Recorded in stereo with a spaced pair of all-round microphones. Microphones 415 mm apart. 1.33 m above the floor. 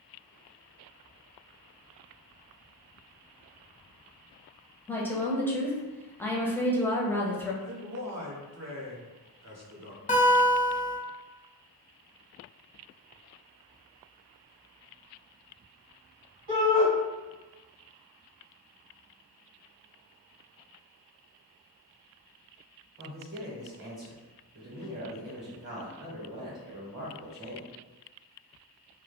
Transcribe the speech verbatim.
Why, to own the truth, I am afraid you are rather throaty. Why, pray? Asked the doctor. On his getting this answer, the demeanor of the image of God underwent a remarkable change.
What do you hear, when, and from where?
4.9 s a woman speaking: 5° left (ahead or behind), 0.5 m
7.6 s a man speaking: 40° right (ahead or behind), 0.7 m
10.1 s a guitar: 20° left (ahead or behind), 0.5 m
16.5 s a shout: 70° right (ahead or behind), 1.1 m
23.0 s a man speaking: 30° right (ahead or behind), 0.8 m